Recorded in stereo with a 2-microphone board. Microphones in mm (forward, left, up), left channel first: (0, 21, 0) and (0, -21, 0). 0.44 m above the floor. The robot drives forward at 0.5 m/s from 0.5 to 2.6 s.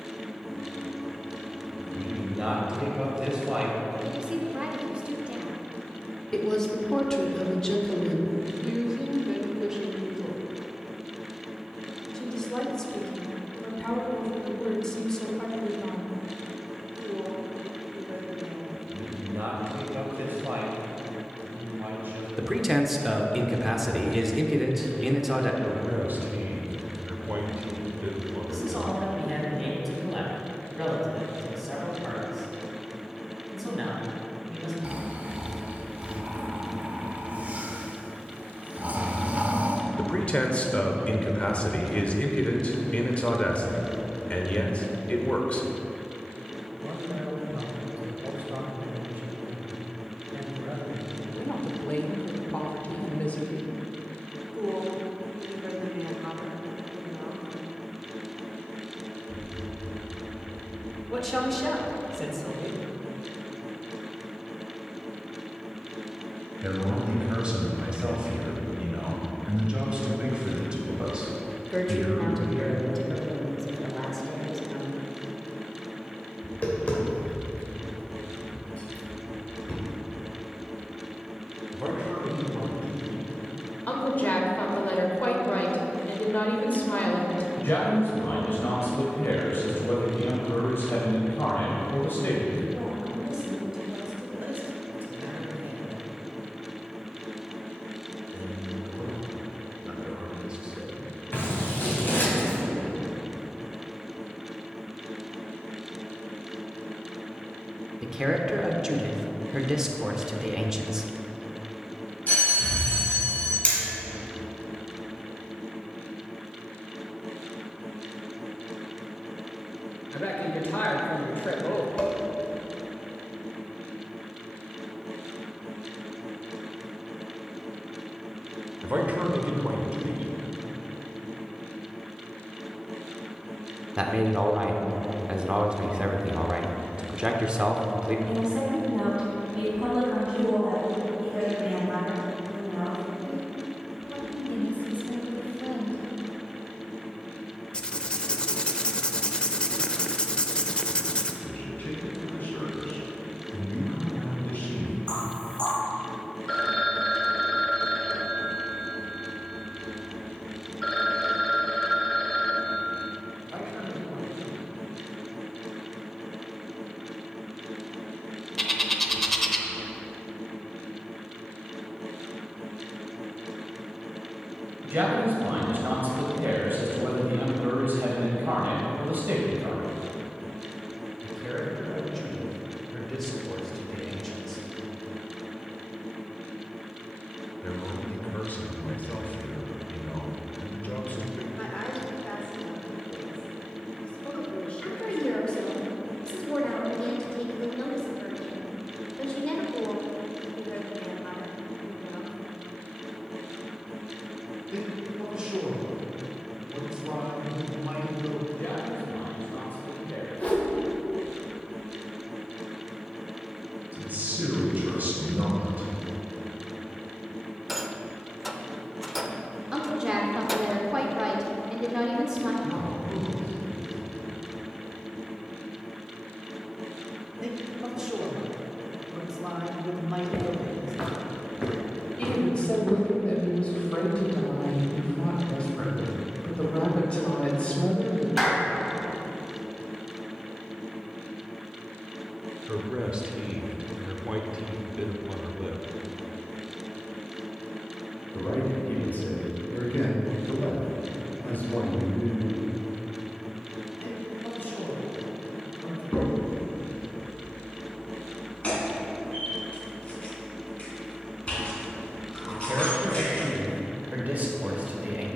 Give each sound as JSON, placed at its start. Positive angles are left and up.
{"t": 1.8, "sound": "a man speaking", "side_deg": -25, "distance_m": 1.8}
{"t": 4.0, "sound": "a woman speaking", "side_deg": -25, "distance_m": 1.1}
{"t": 6.3, "sound": "a woman speaking", "side_deg": 15, "distance_m": 0.9}
{"t": 8.4, "sound": "a woman speaking", "side_deg": -15, "distance_m": 1.2}
{"t": 12.1, "sound": "a woman speaking", "side_deg": 15, "distance_m": 1.3}
{"t": 17.0, "sound": "a woman speaking", "side_deg": -45, "distance_m": 1.4}
{"t": 18.8, "sound": "a man speaking", "side_deg": -60, "distance_m": 2.0}
{"t": 22.4, "sound": "a man speaking", "side_deg": -5, "distance_m": 0.8}
{"t": 25.6, "sound": "a man speaking", "side_deg": -50, "distance_m": 1.3}
{"t": 28.5, "sound": "a man speaking", "side_deg": -5, "distance_m": 2.5}
{"t": 34.8, "sound": "snoring", "side_deg": -40, "distance_m": 0.8}
{"t": 40.0, "sound": "a man speaking", "side_deg": 30, "distance_m": 1.1}
{"t": 46.8, "sound": "a man speaking", "side_deg": -45, "distance_m": 1.6}
{"t": 51.4, "sound": "a woman speaking", "side_deg": 35, "distance_m": 1.0}
{"t": 54.5, "sound": "a woman speaking", "side_deg": -30, "distance_m": 1.2}
{"t": 59.3, "sound": "an explosion", "side_deg": -45, "distance_m": 1.4}
{"t": 61.1, "sound": "a man speaking", "side_deg": 0, "distance_m": 1.2}
{"t": 66.6, "sound": "a man speaking", "side_deg": -25, "distance_m": 1.9}
{"t": 71.7, "sound": "a woman speaking", "side_deg": 5, "distance_m": 1.5}
{"t": 76.4, "sound": "tapping", "side_deg": 35, "distance_m": 1.9}
{"t": 81.7, "sound": "a man speaking", "side_deg": -30, "distance_m": 1.4}
{"t": 83.9, "sound": "a woman speaking", "side_deg": 45, "distance_m": 1.3}
{"t": 87.6, "sound": "a man speaking", "side_deg": 60, "distance_m": 1.6}
{"t": 92.7, "sound": "a woman speaking", "side_deg": -15, "distance_m": 2.5}
{"t": 94.4, "sound": "a man speaking", "side_deg": -50, "distance_m": 1.6}
{"t": 98.3, "sound": "a man speaking", "side_deg": -25, "distance_m": 1.2}
{"t": 101.3, "sound": "scissors", "side_deg": 55, "distance_m": 3.0}
{"t": 108.0, "sound": "a man speaking", "side_deg": -15, "distance_m": 0.9}
{"t": 112.3, "sound": "a bell", "side_deg": 35, "distance_m": 1.9}
{"t": 113.7, "sound": "hammering", "side_deg": 30, "distance_m": 2.0}
{"t": 120.1, "sound": "a man speaking", "side_deg": 55, "distance_m": 1.3}
{"t": 122.0, "sound": "dishes clattering", "side_deg": 30, "distance_m": 1.1}
{"t": 128.8, "sound": "a man speaking", "side_deg": -40, "distance_m": 1.1}
{"t": 134.0, "sound": "a man speaking", "side_deg": -25, "distance_m": 0.8}
{"t": 138.3, "sound": "a woman speaking", "side_deg": -25, "distance_m": 3.5}
{"t": 140.4, "sound": "a woman speaking", "side_deg": 0, "distance_m": 2.0}
{"t": 143.2, "sound": "a woman speaking", "side_deg": 45, "distance_m": 1.7}
{"t": 147.7, "sound": "writing", "side_deg": 25, "distance_m": 0.5}
{"t": 151.4, "sound": "a man speaking", "side_deg": 45, "distance_m": 2.5}
{"t": 155.1, "sound": "knocking", "side_deg": 25, "distance_m": 2.5}
{"t": 156.5, "sound": "a phone ringing", "side_deg": 5, "distance_m": 0.7}
{"t": 163.4, "sound": "a man speaking", "side_deg": -20, "distance_m": 2.5}
{"t": 168.6, "sound": "a bird", "side_deg": 5, "distance_m": 0.8}
{"t": 174.8, "sound": "a man speaking", "side_deg": -50, "distance_m": 2.5}
{"t": 181.2, "sound": "a man speaking", "side_deg": 5, "distance_m": 1.4}
{"t": 187.6, "sound": "a man speaking", "side_deg": 45, "distance_m": 1.2}
{"t": 191.6, "sound": "a woman speaking", "side_deg": 30, "distance_m": 1.1}
{"t": 194.8, "sound": "a woman speaking", "side_deg": 25, "distance_m": 1.2}
{"t": 199.7, "sound": "a woman speaking", "side_deg": 35, "distance_m": 1.2}
{"t": 204.7, "sound": "a man speaking", "side_deg": -20, "distance_m": 1.5}
{"t": 208.5, "sound": "a man speaking", "side_deg": 50, "distance_m": 1.6}
{"t": 210.4, "sound": "a whoosh", "side_deg": 40, "distance_m": 1.8}
{"t": 213.9, "sound": "a man speaking", "side_deg": -50, "distance_m": 1.8}
{"t": 217.7, "sound": "a rattle", "side_deg": 0, "distance_m": 0.6}
{"t": 219.7, "sound": "a woman speaking", "side_deg": -15, "distance_m": 0.8}
{"t": 222.6, "sound": "a man speaking", "side_deg": 40, "distance_m": 1.9}
{"t": 227.4, "sound": "a man speaking", "side_deg": -15, "distance_m": 1.3}
{"t": 230.3, "sound": "footsteps", "side_deg": 5, "distance_m": 2.5}
{"t": 232.2, "sound": "a woman speaking", "side_deg": 30, "distance_m": 2.0}
{"t": 238.4, "sound": "a clap", "side_deg": 0, "distance_m": 2.5}
{"t": 242.7, "sound": "a man speaking", "side_deg": -25, "distance_m": 0.8}
{"t": 248.3, "sound": "a man speaking", "side_deg": 50, "distance_m": 1.9}
{"t": 254.0, "sound": "a man speaking", "side_deg": 55, "distance_m": 2.5}
{"t": 256.1, "sound": "a crack", "side_deg": 30, "distance_m": 3.0}
{"t": 262.5, "sound": "a man speaking", "side_deg": -45, "distance_m": 2.0}